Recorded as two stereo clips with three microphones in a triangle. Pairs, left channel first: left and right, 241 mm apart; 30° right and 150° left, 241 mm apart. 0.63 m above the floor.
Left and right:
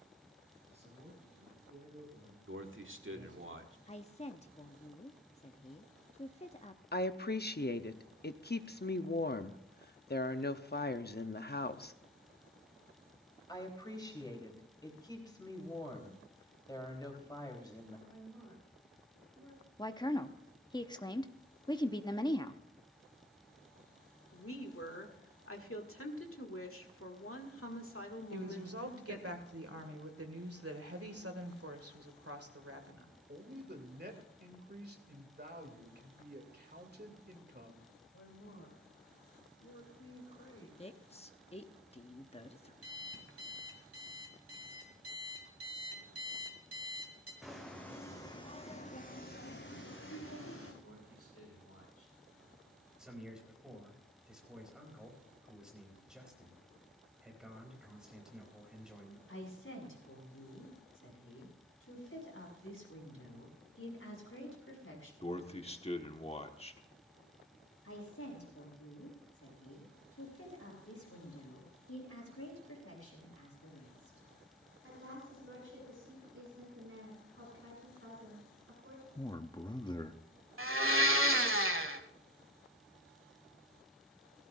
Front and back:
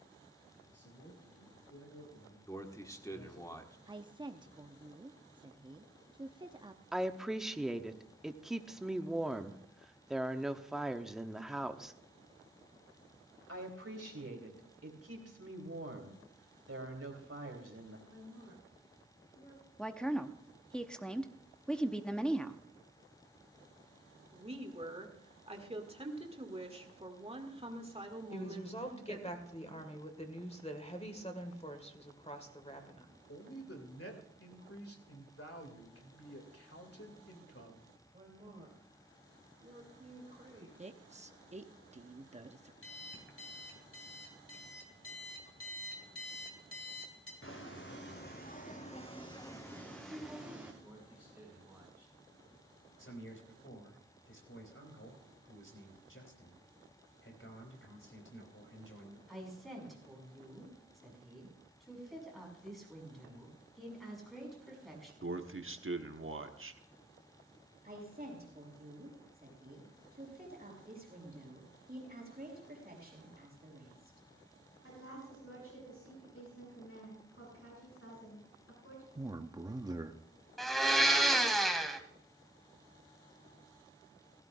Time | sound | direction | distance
0.5 | a man speaking | 25° right | 9 m
2.5 | a man speaking | 105° right | 1.5 m
3.9 | a woman speaking | 105° left | 0.6 m
6.9 | a woman speaking | 65° left | 0.8 m
13.5 | a woman speaking | 165° left | 3.5 m
18.1 | a woman speaking | 15° left | 9 m
19.8 | a woman speaking | 50° left | 0.8 m
24.3 | a woman speaking | 90° left | 1.9 m
28.3 | a woman speaking | 95° right | 1.9 m
33.3 | a man speaking | 45° right | 2.5 m
38.1 | a woman speaking | 95° left | 2.5 m
40.8 | a woman speaking | 125° left | 0.8 m
42.8 | an alarm clock | 70° right | 2.5 m
47.4 | footsteps | straight ahead | 2.5 m
50.8 | a man speaking | 70° left | 9.5 m
53.0 | a man speaking | 5° right | 4.5 m
59.3 | a woman speaking | 60° left | 5.5 m
65.2 | a man speaking | 150° left | 1.2 m
67.8 | a woman speaking | 90° left | 5 m
74.8 | a woman speaking | 55° right | 7 m
79.2 | a man speaking | 115° left | 0.6 m
80.6 | a blender | 120° right | 1.3 m